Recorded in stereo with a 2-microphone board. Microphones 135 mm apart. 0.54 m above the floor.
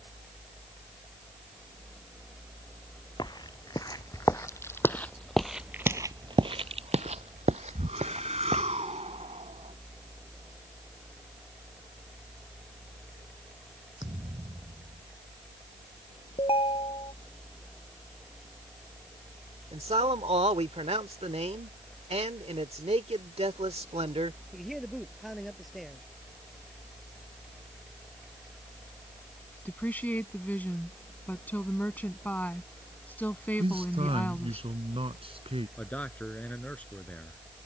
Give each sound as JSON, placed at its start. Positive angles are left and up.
{"t": 3.2, "sound": "footsteps", "side_deg": 35}
{"t": 7.8, "sound": "a whoosh", "side_deg": -55}
{"t": 14.0, "sound": "a thud", "side_deg": -35}
{"t": 16.4, "sound": "a ringtone", "side_deg": 45}
{"t": 19.7, "sound": "a man speaking", "side_deg": -50}
{"t": 24.5, "sound": "a man speaking", "side_deg": 0}
{"t": 29.6, "sound": "a woman speaking", "side_deg": 15}
{"t": 33.6, "sound": "a man speaking", "side_deg": -45}
{"t": 35.8, "sound": "a man speaking", "side_deg": 10}